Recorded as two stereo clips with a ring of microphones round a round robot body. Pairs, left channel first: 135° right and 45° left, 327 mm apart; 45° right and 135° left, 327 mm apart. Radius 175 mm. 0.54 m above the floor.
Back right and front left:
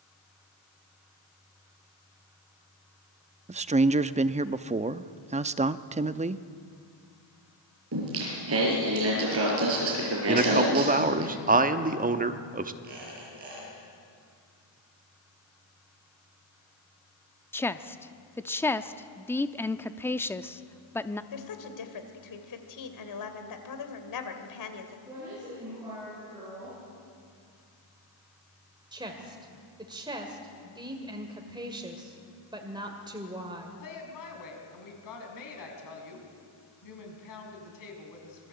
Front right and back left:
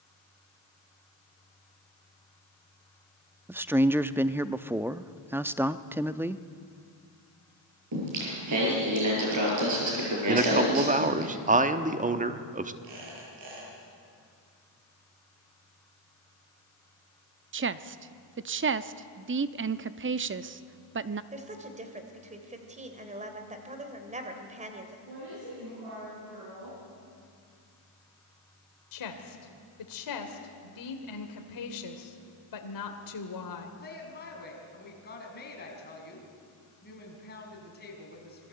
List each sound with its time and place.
3.5 s a man speaking: 65° left, 0.6 m
7.9 s singing: 95° left, 7 m
10.3 s a man speaking: 90° left, 1.1 m
12.8 s a squeak: 110° left, 9.5 m
17.5 s a woman speaking: 145° left, 0.8 m
21.3 s a woman speaking: 155° right, 2.5 m
25.1 s a woman speaking: 125° left, 10 m
28.9 s a woman speaking: 30° right, 2 m
33.8 s a woman speaking: 105° right, 5 m